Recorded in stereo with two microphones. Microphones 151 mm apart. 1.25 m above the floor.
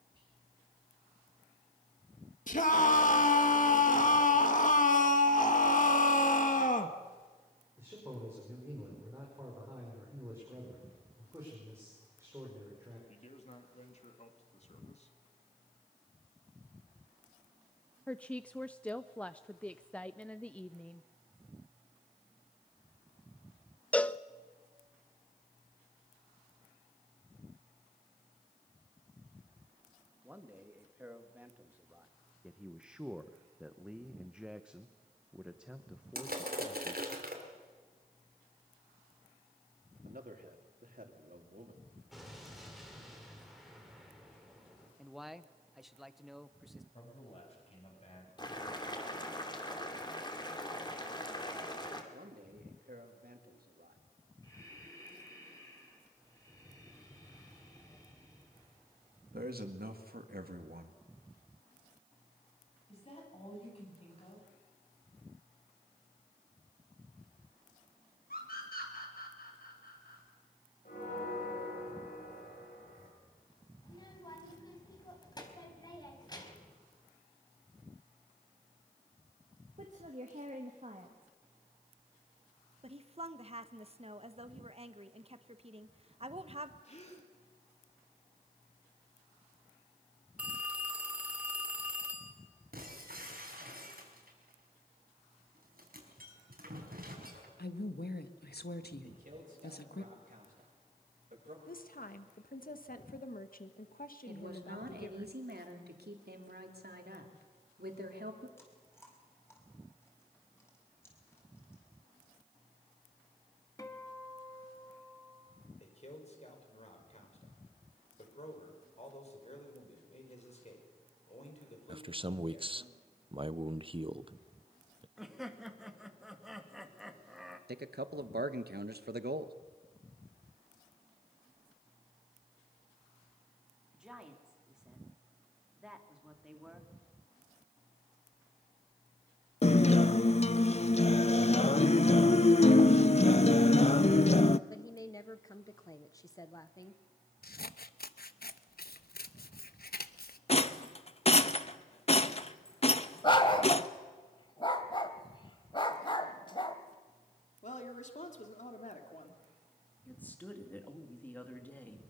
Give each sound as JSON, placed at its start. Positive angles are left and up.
{"t": 0.1, "sound": "whispering", "side_deg": -30, "distance_m": 3.5}
{"t": 2.5, "sound": "a scream", "side_deg": 55, "distance_m": 1.3}
{"t": 7.8, "sound": "a man speaking", "side_deg": -15, "distance_m": 5.0}
{"t": 13.1, "sound": "a man speaking", "side_deg": 45, "distance_m": 2.5}
{"t": 18.1, "sound": "a woman speaking", "side_deg": 10, "distance_m": 0.5}
{"t": 23.9, "sound": "a cowbell", "side_deg": 10, "distance_m": 0.6}
{"t": 30.2, "sound": "a man speaking", "side_deg": -10, "distance_m": 1.7}
{"t": 32.4, "sound": "a man speaking", "side_deg": -5, "distance_m": 0.8}
{"t": 36.1, "sound": "crushing", "side_deg": -70, "distance_m": 3.5}
{"t": 40.0, "sound": "a man speaking", "side_deg": -60, "distance_m": 2.5}
{"t": 42.1, "sound": "an explosion", "side_deg": 0, "distance_m": 5.0}
{"t": 45.0, "sound": "a man speaking", "side_deg": 0, "distance_m": 1.0}
{"t": 46.9, "sound": "a man speaking", "side_deg": 40, "distance_m": 7.5}
{"t": 48.4, "sound": "boiling", "side_deg": 25, "distance_m": 3.0}
{"t": 52.1, "sound": "a man speaking", "side_deg": -70, "distance_m": 2.5}
{"t": 54.4, "sound": "breathing", "side_deg": 20, "distance_m": 5.0}
{"t": 59.3, "sound": "a man speaking", "side_deg": -70, "distance_m": 2.0}
{"t": 62.9, "sound": "a woman speaking", "side_deg": 40, "distance_m": 9.5}
{"t": 68.3, "sound": "a scream", "side_deg": 70, "distance_m": 6.5}
{"t": 70.8, "sound": "a bell", "side_deg": 65, "distance_m": 7.0}
{"t": 73.8, "sound": "a child speaking", "side_deg": 25, "distance_m": 4.5}
{"t": 79.8, "sound": "a woman speaking", "side_deg": -50, "distance_m": 1.8}
{"t": 82.8, "sound": "a woman speaking", "side_deg": -40, "distance_m": 1.2}
{"t": 86.8, "sound": "a gasp", "side_deg": 45, "distance_m": 3.0}
{"t": 90.4, "sound": "a phone ringing", "side_deg": -10, "distance_m": 3.0}
{"t": 92.7, "sound": "breaking glass", "side_deg": -65, "distance_m": 4.5}
{"t": 97.6, "sound": "a woman speaking", "side_deg": 85, "distance_m": 1.5}
{"t": 99.0, "sound": "a man speaking", "side_deg": -55, "distance_m": 8.5}
{"t": 101.7, "sound": "a woman speaking", "side_deg": 65, "distance_m": 1.2}
{"t": 104.3, "sound": "a woman speaking", "side_deg": -85, "distance_m": 3.0}
{"t": 108.6, "sound": "chewing", "side_deg": 15, "distance_m": 5.0}
{"t": 113.8, "sound": "a guitar", "side_deg": 20, "distance_m": 2.0}
{"t": 115.8, "sound": "a man speaking", "side_deg": 45, "distance_m": 5.5}
{"t": 121.9, "sound": "a man speaking", "side_deg": -35, "distance_m": 0.6}
{"t": 125.2, "sound": "laughter", "side_deg": 0, "distance_m": 2.5}
{"t": 127.7, "sound": "a man speaking", "side_deg": -85, "distance_m": 0.9}
{"t": 133.9, "sound": "a woman speaking", "side_deg": -5, "distance_m": 3.0}
{"t": 139.6, "sound": "a guitar", "side_deg": 40, "distance_m": 0.6}
{"t": 144.7, "sound": "a woman speaking", "side_deg": 20, "distance_m": 0.9}
{"t": 147.4, "sound": "scissors", "side_deg": 70, "distance_m": 0.8}
{"t": 150.5, "sound": "a rattle", "side_deg": 40, "distance_m": 0.7}
{"t": 153.2, "sound": "a dog barking", "side_deg": 30, "distance_m": 1.5}
{"t": 157.6, "sound": "a woman speaking", "side_deg": 50, "distance_m": 2.5}
{"t": 160.1, "sound": "a woman speaking", "side_deg": 10, "distance_m": 2.5}